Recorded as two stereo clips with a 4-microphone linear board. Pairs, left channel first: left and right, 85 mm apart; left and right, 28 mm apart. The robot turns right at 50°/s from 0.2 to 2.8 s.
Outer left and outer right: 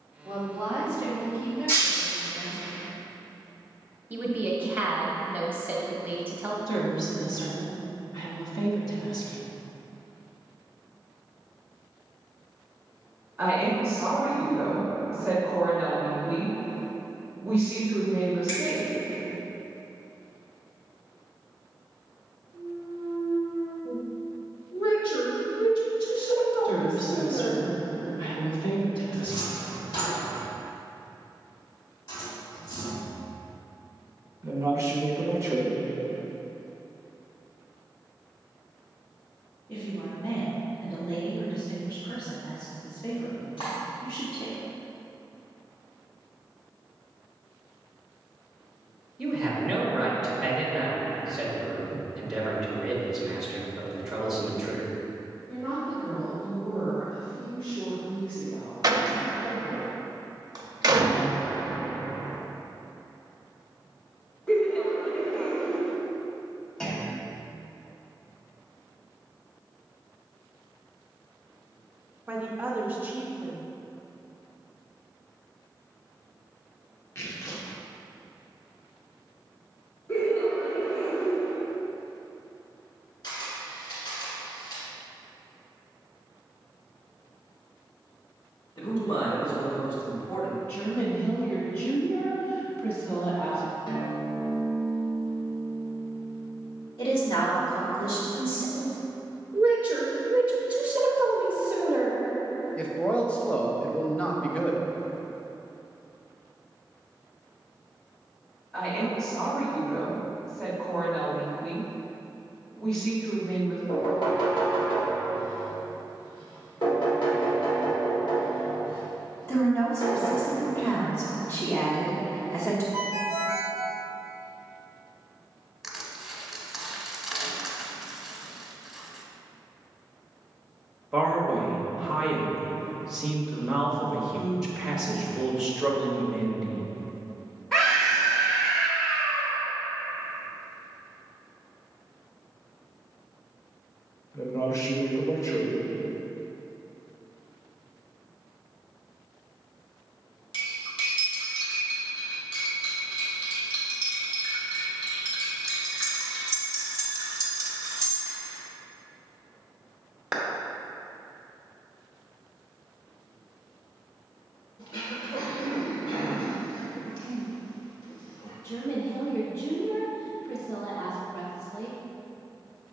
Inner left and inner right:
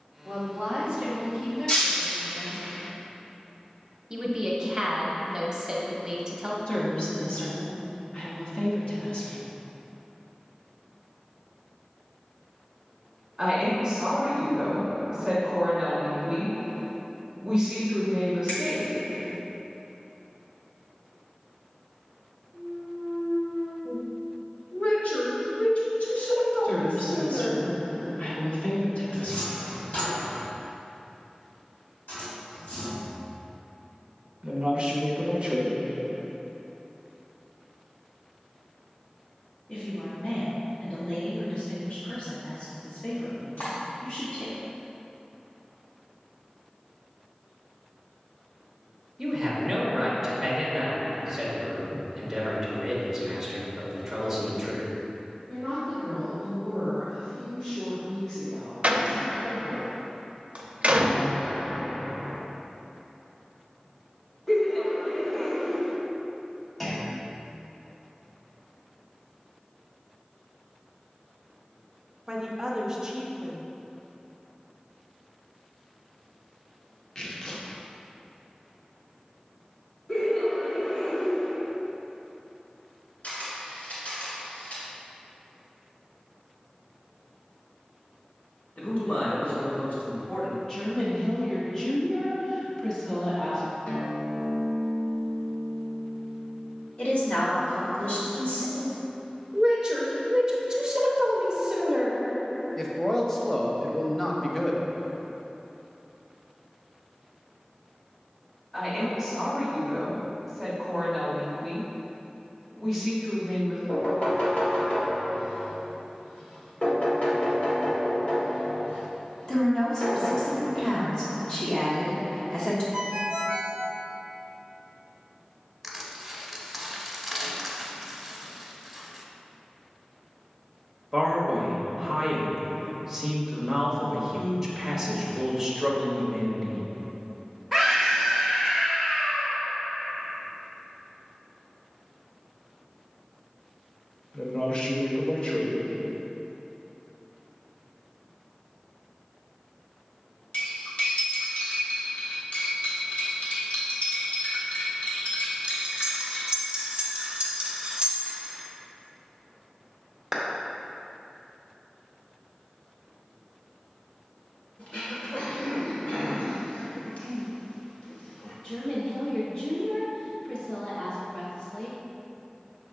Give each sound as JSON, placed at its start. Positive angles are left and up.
{"t": 0.2, "sound": "a woman speaking", "azimuth_deg": -85, "distance_m": 1.4}
{"t": 1.7, "sound": "breaking glass", "side_deg": 30, "distance_m": 1.5}
{"t": 4.1, "sound": "a woman speaking", "side_deg": -25, "distance_m": 0.7}
{"t": 6.7, "sound": "a woman speaking", "side_deg": 45, "distance_m": 1.0}
{"t": 13.4, "sound": "a woman speaking", "side_deg": -15, "distance_m": 1.4}
{"t": 18.5, "sound": "a finger snap", "side_deg": 75, "distance_m": 1.4}
{"t": 22.5, "sound": "a clunk", "side_deg": -5, "distance_m": 1.4}
{"t": 23.9, "sound": "a woman speaking", "side_deg": 70, "distance_m": 1.4}
{"t": 26.6, "sound": "a woman speaking", "side_deg": 70, "distance_m": 1.2}
{"t": 29.1, "sound": "a cupboard door", "side_deg": 65, "distance_m": 1.9}
{"t": 34.4, "sound": "a man speaking", "side_deg": -40, "distance_m": 0.9}
{"t": 39.7, "sound": "a woman speaking", "side_deg": 50, "distance_m": 1.3}
{"t": 43.6, "sound": "cutlery clinking", "side_deg": 85, "distance_m": 1.0}
{"t": 49.2, "sound": "a man speaking", "side_deg": -5, "distance_m": 1.0}
{"t": 55.5, "sound": "a woman speaking", "side_deg": 20, "distance_m": 1.1}
{"t": 58.8, "sound": "a door slam", "side_deg": -50, "distance_m": 0.5}
{"t": 64.5, "sound": "laughter", "side_deg": 10, "distance_m": 0.6}
{"t": 66.8, "sound": "a clunk", "side_deg": 10, "distance_m": 1.0}
{"t": 72.3, "sound": "a woman speaking", "side_deg": -25, "distance_m": 0.6}
{"t": 77.2, "sound": "tearing paper", "side_deg": 30, "distance_m": 0.6}
{"t": 80.1, "sound": "laughter", "side_deg": 25, "distance_m": 0.8}
{"t": 83.2, "sound": "a camera shutter", "side_deg": 65, "distance_m": 1.7}
{"t": 88.8, "sound": "a man speaking", "side_deg": 75, "distance_m": 1.4}
{"t": 90.7, "sound": "a woman speaking", "side_deg": 25, "distance_m": 1.0}
{"t": 93.9, "sound": "a guitar", "side_deg": 60, "distance_m": 0.7}
{"t": 97.0, "sound": "a woman speaking", "side_deg": 75, "distance_m": 1.8}
{"t": 98.8, "sound": "a woman speaking", "side_deg": -20, "distance_m": 0.7}
{"t": 102.8, "sound": "a man speaking", "side_deg": 15, "distance_m": 0.6}
{"t": 108.7, "sound": "a woman speaking", "side_deg": 10, "distance_m": 1.7}
{"t": 113.9, "sound": "knocking", "side_deg": 65, "distance_m": 1.3}
{"t": 119.5, "sound": "a woman speaking", "side_deg": 30, "distance_m": 1.4}
{"t": 122.9, "sound": "a ringtone", "side_deg": -45, "distance_m": 0.6}
{"t": 125.8, "sound": "crushing", "side_deg": 0, "distance_m": 0.7}
{"t": 131.1, "sound": "a man speaking", "side_deg": -5, "distance_m": 1.1}
{"t": 137.7, "sound": "a scream", "side_deg": 5, "distance_m": 1.4}
{"t": 144.3, "sound": "a man speaking", "side_deg": 35, "distance_m": 0.6}
{"t": 150.5, "sound": "cutlery clinking", "side_deg": 75, "distance_m": 1.3}
{"t": 155.7, "sound": "cutlery clinking", "side_deg": -40, "distance_m": 0.8}
{"t": 160.3, "sound": "a clap", "side_deg": -10, "distance_m": 0.7}
{"t": 164.8, "sound": "throat clearing", "side_deg": 60, "distance_m": 1.4}
{"t": 168.6, "sound": "a woman speaking", "side_deg": 30, "distance_m": 1.0}